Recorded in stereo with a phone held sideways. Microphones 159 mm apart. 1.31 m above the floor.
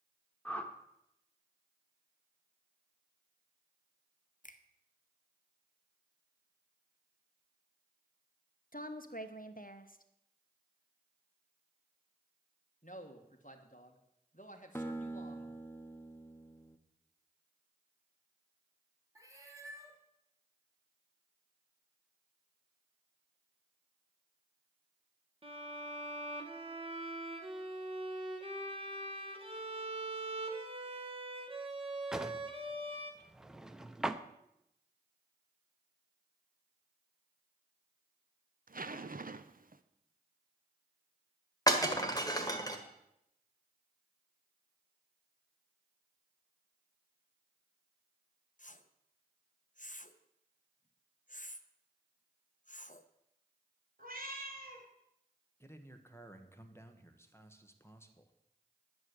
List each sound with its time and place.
0.5 s a whoosh: 10° left (ahead or behind), 1.1 m
4.4 s a finger snap: 55° left (ahead or behind), 0.9 m
8.7 s a woman speaking: 60° left (ahead or behind), 1.0 m
12.8 s a man speaking: 55° left (ahead or behind), 1.5 m
14.8 s a guitar: 15° left (ahead or behind), 0.7 m
19.1 s a cat meowing: 20° right (ahead or behind), 2 m
25.4 s a violin: 35° right (ahead or behind), 1.5 m
32.1 s a drawer: 5° right (ahead or behind), 0.6 m
38.7 s a zipper: 60° right (ahead or behind), 0.6 m
41.7 s breaking glass: 25° left (ahead or behind), 1.5 m
48.6 s a whoosh: 55° left (ahead or behind), 0.7 m
54.0 s a cat meowing: 65° right (ahead or behind), 2 m
55.6 s a man speaking: 15° left (ahead or behind), 1.4 m